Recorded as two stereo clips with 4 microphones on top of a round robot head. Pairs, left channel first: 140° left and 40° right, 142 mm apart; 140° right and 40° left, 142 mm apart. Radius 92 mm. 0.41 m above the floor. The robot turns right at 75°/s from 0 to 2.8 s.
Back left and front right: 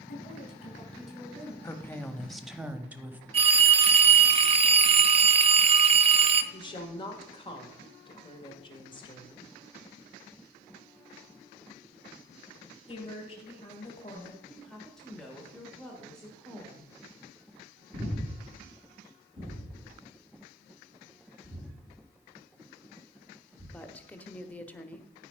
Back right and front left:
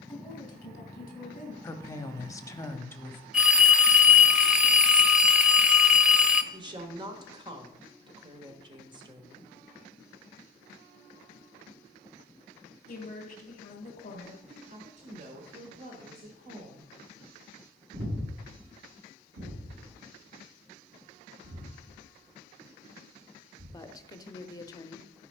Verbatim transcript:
Her paleness turned to a... He shall not come, declared Aunt Jane sternly. He emerged behind the corner. How to know if your brother is at home? But, continued the attorney,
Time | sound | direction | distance
0.1 | a woman speaking | 160° left | 3 m
1.6 | a woman speaking | 175° left | 1.0 m
3.3 | a phone ringing | 45° right | 0.7 m
6.5 | a woman speaking | 90° left | 1.5 m
12.9 | a woman speaking | 170° right | 3.5 m
14.5 | a woman speaking | 55° left | 1.3 m
17.9 | breathing | 40° left | 5.5 m
23.7 | a woman speaking | 155° right | 0.9 m